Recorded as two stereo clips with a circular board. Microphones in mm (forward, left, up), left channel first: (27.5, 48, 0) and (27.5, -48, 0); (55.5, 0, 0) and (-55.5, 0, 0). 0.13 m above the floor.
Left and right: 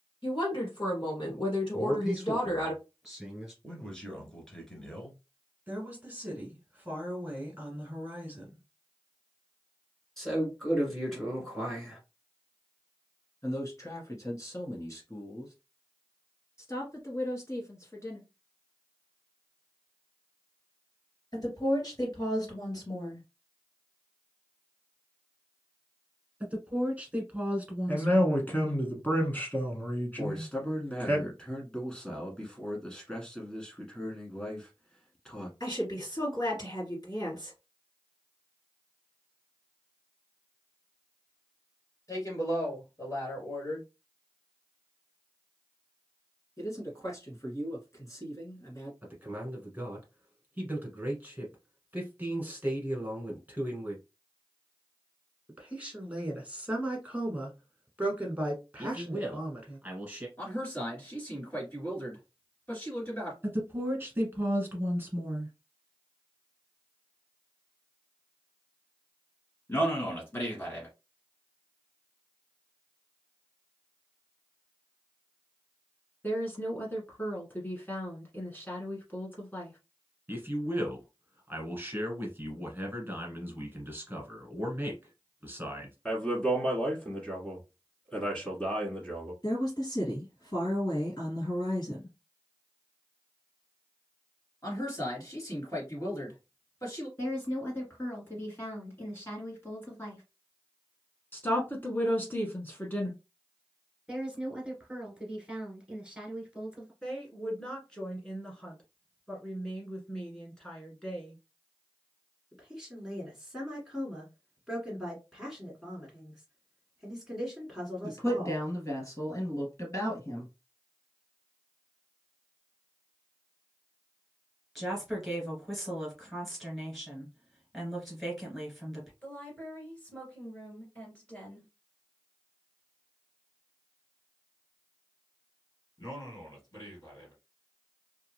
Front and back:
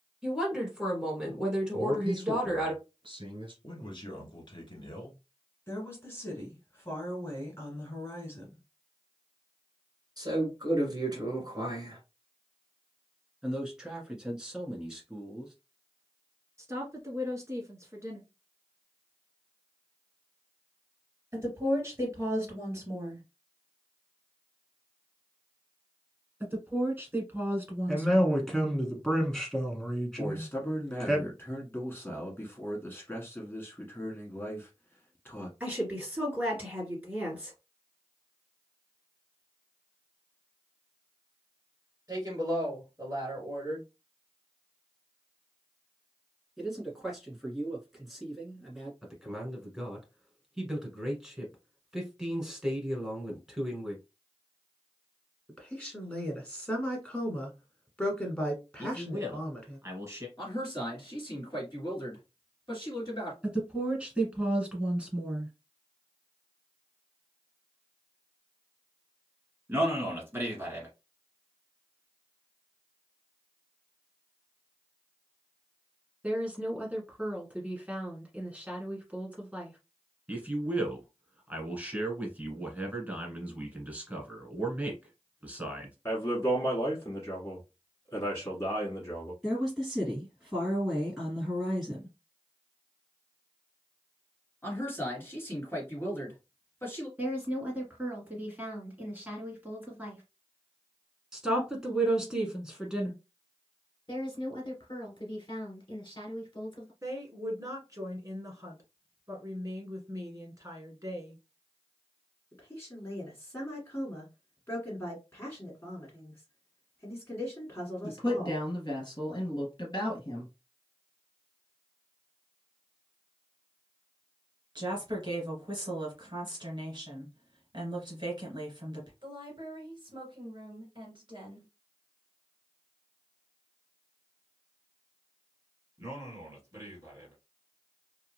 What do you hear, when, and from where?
0.2 s a woman speaking: 100° left, 1.7 m
1.7 s a man speaking: 175° right, 1.9 m
3.6 s a man speaking: 10° left, 1.4 m
5.7 s a woman speaking: 35° right, 1.7 m
10.2 s a man speaking: 175° left, 1.9 m
13.4 s a man speaking: 100° left, 1.3 m
16.6 s a woman speaking: 130° left, 1.4 m
21.3 s a woman speaking: 120° left, 2.5 m
26.4 s a woman speaking: 145° right, 1.1 m
27.9 s a man speaking: 75° left, 1.0 m
30.2 s a man speaking: 20° left, 1.2 m
35.6 s a woman speaking: 110° left, 2 m
42.1 s a woman speaking: 125° left, 2 m
46.6 s a man speaking: 95° left, 1.5 m
49.0 s a man speaking: 100° right, 1.1 m
55.5 s a woman speaking: 50° right, 1.0 m
58.8 s a man speaking: 150° right, 1.5 m
60.4 s a man speaking: 30° left, 2 m
63.4 s a woman speaking: 115° right, 1.3 m
69.7 s a man speaking: 130° left, 1.5 m
76.2 s a woman speaking: 120° left, 1.3 m
80.3 s a man speaking: 125° right, 1.2 m
86.0 s a man speaking: 30° left, 1.3 m
89.4 s a woman speaking: 95° left, 2 m
94.6 s a man speaking: 60° left, 2.0 m
97.2 s a woman speaking: 120° left, 1.7 m
101.3 s a woman speaking: 110° left, 1.1 m
104.1 s a woman speaking: 15° right, 1.5 m
107.0 s a woman speaking: 160° left, 1.4 m
112.5 s a woman speaking: straight ahead, 1.4 m
118.0 s a woman speaking: 35° left, 2 m
124.8 s a woman speaking: straight behind, 1.9 m
129.2 s a woman speaking: 160° left, 2 m
136.0 s a man speaking: 130° left, 2.5 m